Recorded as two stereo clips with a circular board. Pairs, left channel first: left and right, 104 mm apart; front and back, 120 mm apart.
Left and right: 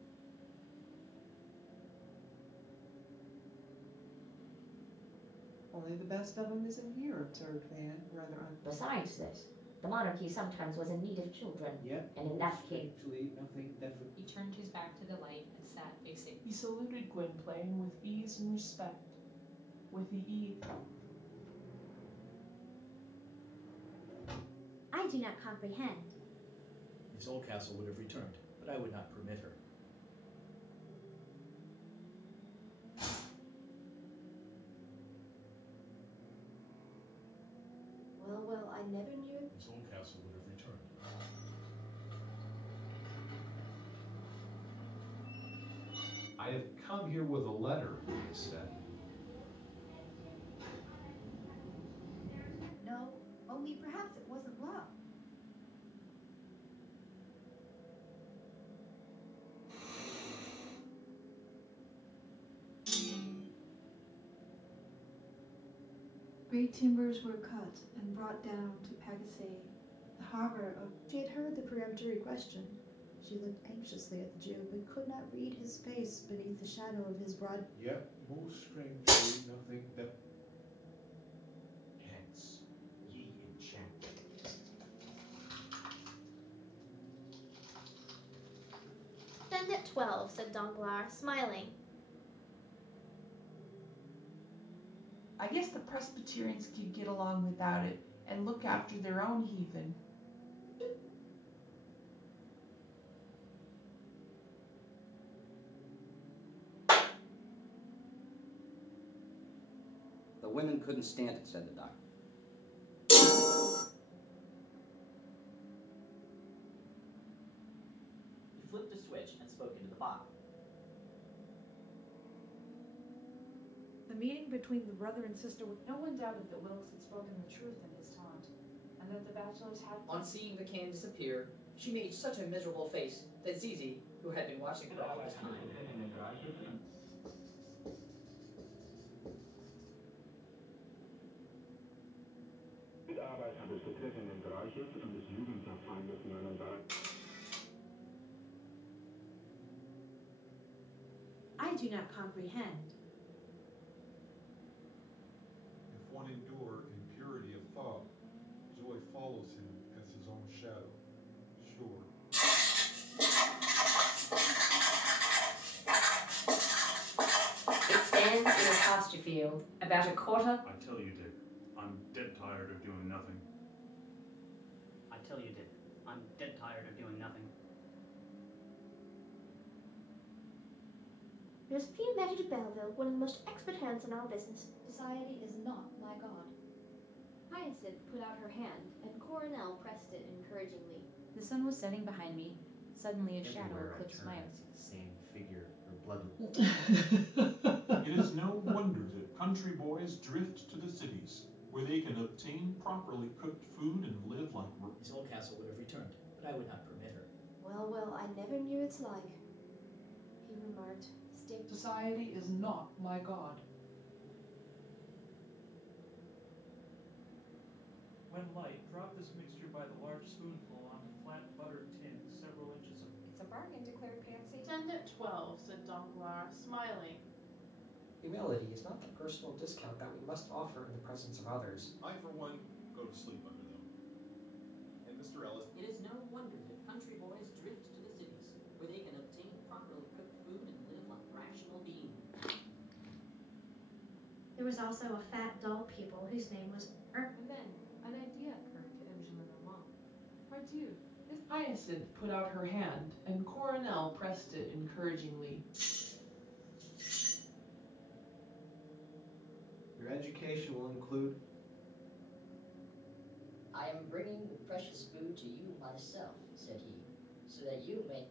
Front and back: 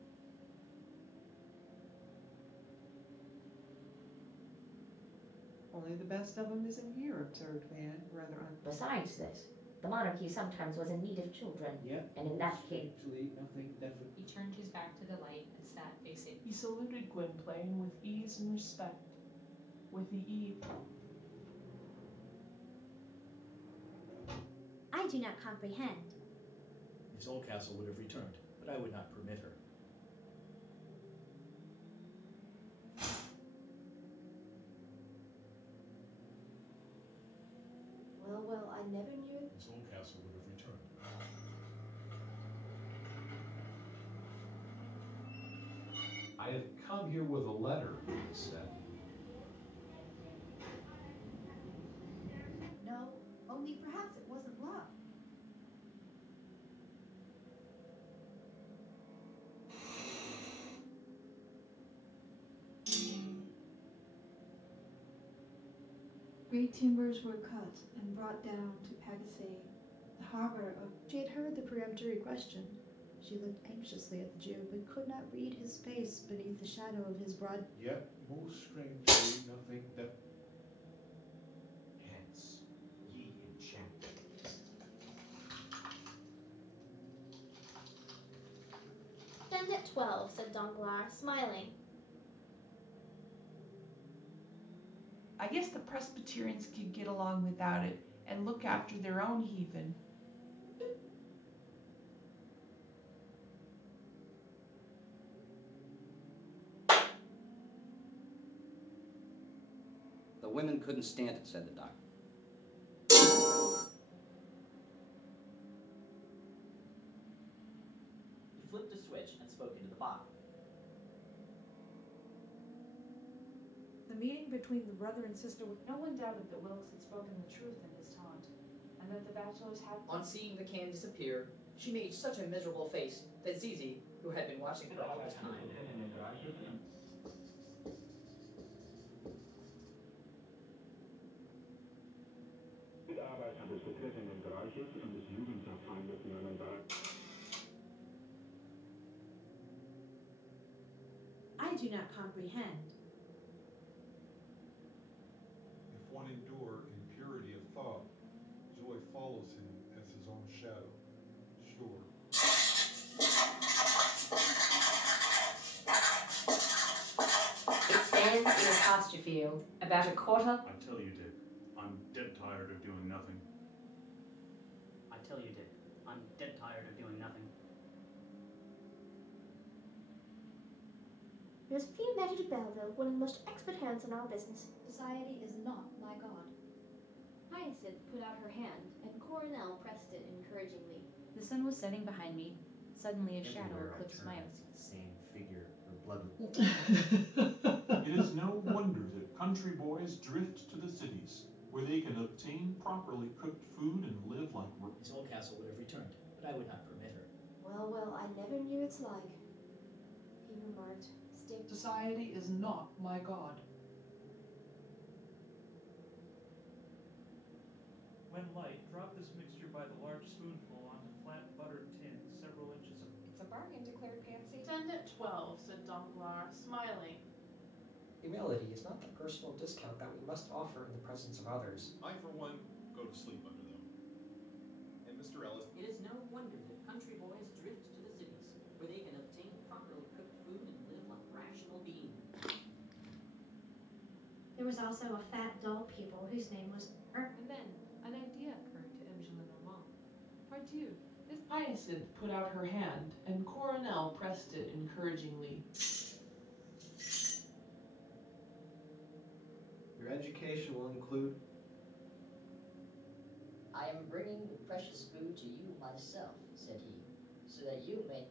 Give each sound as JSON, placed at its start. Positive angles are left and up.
{"t": 5.7, "sound": "a woman speaking", "azimuth_deg": -110, "distance_m": 0.8}
{"t": 8.6, "sound": "a woman speaking", "azimuth_deg": -110, "distance_m": 2.0}
{"t": 11.8, "sound": "a man speaking", "azimuth_deg": -175, "distance_m": 0.8}
{"t": 14.2, "sound": "a woman speaking", "azimuth_deg": -125, "distance_m": 1.5}
{"t": 16.4, "sound": "a woman speaking", "azimuth_deg": -60, "distance_m": 0.8}
{"t": 20.6, "sound": "a sliding door", "azimuth_deg": -170, "distance_m": 1.6}
{"t": 24.9, "sound": "a woman speaking", "azimuth_deg": -90, "distance_m": 0.6}
{"t": 27.1, "sound": "a man speaking", "azimuth_deg": -50, "distance_m": 0.7}
{"t": 33.0, "sound": "a whoosh", "azimuth_deg": 135, "distance_m": 1.2}
{"t": 38.2, "sound": "a woman speaking", "azimuth_deg": -150, "distance_m": 1.7}
{"t": 39.5, "sound": "a man speaking", "azimuth_deg": -120, "distance_m": 2.5}
{"t": 41.0, "sound": "a squeak", "azimuth_deg": 70, "distance_m": 0.6}
{"t": 46.4, "sound": "a man speaking", "azimuth_deg": -15, "distance_m": 1.2}
{"t": 47.8, "sound": "a child speaking", "azimuth_deg": -110, "distance_m": 1.0}
{"t": 52.8, "sound": "a woman speaking", "azimuth_deg": 170, "distance_m": 1.4}
{"t": 59.7, "sound": "snoring", "azimuth_deg": -140, "distance_m": 2.5}
{"t": 62.9, "sound": "a clunk", "azimuth_deg": 175, "distance_m": 0.6}
{"t": 66.5, "sound": "a woman speaking", "azimuth_deg": 180, "distance_m": 1.5}
{"t": 71.1, "sound": "a woman speaking", "azimuth_deg": 105, "distance_m": 0.7}
{"t": 77.8, "sound": "a man speaking", "azimuth_deg": -100, "distance_m": 1.3}
{"t": 79.1, "sound": "breaking glass", "azimuth_deg": -145, "distance_m": 1.8}
{"t": 82.0, "sound": "a woman speaking", "azimuth_deg": -130, "distance_m": 2.0}
{"t": 84.0, "sound": "tearing paper", "azimuth_deg": -130, "distance_m": 1.7}
{"t": 89.5, "sound": "a woman speaking", "azimuth_deg": 5, "distance_m": 0.7}
{"t": 95.4, "sound": "a woman speaking", "azimuth_deg": 85, "distance_m": 0.8}
{"t": 100.8, "sound": "a cowbell", "azimuth_deg": -105, "distance_m": 1.1}
{"t": 106.9, "sound": "a clap", "azimuth_deg": -140, "distance_m": 2.5}
{"t": 110.4, "sound": "a man speaking", "azimuth_deg": 85, "distance_m": 0.6}
{"t": 113.1, "sound": "a chime", "azimuth_deg": 120, "distance_m": 0.6}
{"t": 118.6, "sound": "a man speaking", "azimuth_deg": -140, "distance_m": 1.4}
{"t": 124.1, "sound": "a woman speaking", "azimuth_deg": -30, "distance_m": 0.6}
{"t": 125.8, "sound": "a woman speaking", "azimuth_deg": -125, "distance_m": 3.0}
{"t": 130.1, "sound": "a man speaking", "azimuth_deg": -125, "distance_m": 1.5}
{"t": 134.9, "sound": "a man speaking", "azimuth_deg": -155, "distance_m": 2.0}
{"t": 136.8, "sound": "writing", "azimuth_deg": -135, "distance_m": 2.0}
{"t": 143.1, "sound": "a man speaking", "azimuth_deg": -170, "distance_m": 1.3}
{"t": 146.9, "sound": "a camera shutter", "azimuth_deg": -160, "distance_m": 1.5}
{"t": 151.6, "sound": "a woman speaking", "azimuth_deg": 175, "distance_m": 1.2}
{"t": 155.9, "sound": "a man speaking", "azimuth_deg": -140, "distance_m": 2.5}
{"t": 162.3, "sound": "writing", "azimuth_deg": -20, "distance_m": 1.1}
{"t": 167.9, "sound": "a woman speaking", "azimuth_deg": 165, "distance_m": 1.5}
{"t": 170.6, "sound": "a man speaking", "azimuth_deg": -140, "distance_m": 1.8}
{"t": 175.1, "sound": "a man speaking", "azimuth_deg": 150, "distance_m": 1.1}
{"t": 181.7, "sound": "a woman speaking", "azimuth_deg": -140, "distance_m": 0.9}
{"t": 184.8, "sound": "a woman speaking", "azimuth_deg": -140, "distance_m": 2.5}
{"t": 187.5, "sound": "a woman speaking", "azimuth_deg": -170, "distance_m": 1.0}
{"t": 191.3, "sound": "a woman speaking", "azimuth_deg": -55, "distance_m": 0.5}
{"t": 193.4, "sound": "a man speaking", "azimuth_deg": -145, "distance_m": 1.2}
{"t": 196.4, "sound": "a giggle", "azimuth_deg": -125, "distance_m": 2.0}
{"t": 198.0, "sound": "a man speaking", "azimuth_deg": -130, "distance_m": 2.5}
{"t": 205.0, "sound": "a man speaking", "azimuth_deg": -135, "distance_m": 1.2}
{"t": 207.6, "sound": "a woman speaking", "azimuth_deg": -5, "distance_m": 1.1}
{"t": 211.7, "sound": "a woman speaking", "azimuth_deg": -125, "distance_m": 2.5}
{"t": 218.3, "sound": "a man speaking", "azimuth_deg": -120, "distance_m": 1.2}
{"t": 223.2, "sound": "a woman speaking", "azimuth_deg": 140, "distance_m": 1.3}
{"t": 224.6, "sound": "a woman speaking", "azimuth_deg": -115, "distance_m": 1.8}
{"t": 228.2, "sound": "a man speaking", "azimuth_deg": 130, "distance_m": 1.5}
{"t": 232.0, "sound": "a man speaking", "azimuth_deg": -80, "distance_m": 0.7}
{"t": 235.7, "sound": "a man speaking", "azimuth_deg": -125, "distance_m": 2.0}
{"t": 242.3, "sound": "footsteps", "azimuth_deg": 105, "distance_m": 0.6}
{"t": 244.6, "sound": "a woman speaking", "azimuth_deg": -150, "distance_m": 2.5}
{"t": 247.4, "sound": "a woman speaking", "azimuth_deg": 100, "distance_m": 0.8}
{"t": 251.5, "sound": "a woman speaking", "azimuth_deg": -150, "distance_m": 3.0}
{"t": 255.7, "sound": "keys jangling", "azimuth_deg": -125, "distance_m": 1.5}
{"t": 260.0, "sound": "a man speaking", "azimuth_deg": -60, "distance_m": 1.2}
{"t": 263.7, "sound": "a man speaking", "azimuth_deg": -130, "distance_m": 2.5}